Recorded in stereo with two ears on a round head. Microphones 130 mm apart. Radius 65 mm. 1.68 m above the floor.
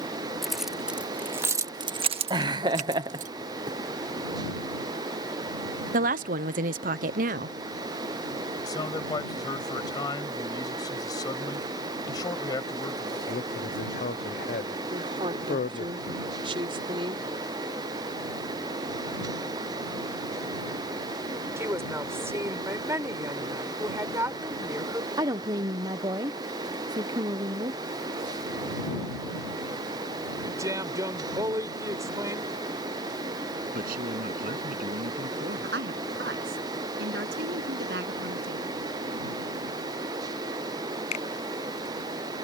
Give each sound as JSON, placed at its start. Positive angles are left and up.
{"t": 0.4, "sound": "keys jangling", "side_deg": 0}
{"t": 2.3, "sound": "laughter", "side_deg": -30}
{"t": 5.9, "sound": "a woman speaking", "side_deg": -65}
{"t": 8.6, "sound": "a man speaking", "side_deg": 25}
{"t": 13.3, "sound": "a man speaking", "side_deg": 60}
{"t": 14.9, "sound": "a woman speaking", "side_deg": -35}
{"t": 21.6, "sound": "a woman speaking", "side_deg": -20}
{"t": 25.2, "sound": "a woman speaking", "side_deg": -25}
{"t": 30.4, "sound": "a man speaking", "side_deg": -20}
{"t": 33.7, "sound": "a man speaking", "side_deg": -60}
{"t": 35.7, "sound": "a woman speaking", "side_deg": -80}
{"t": 41.1, "sound": "a finger snap", "side_deg": 45}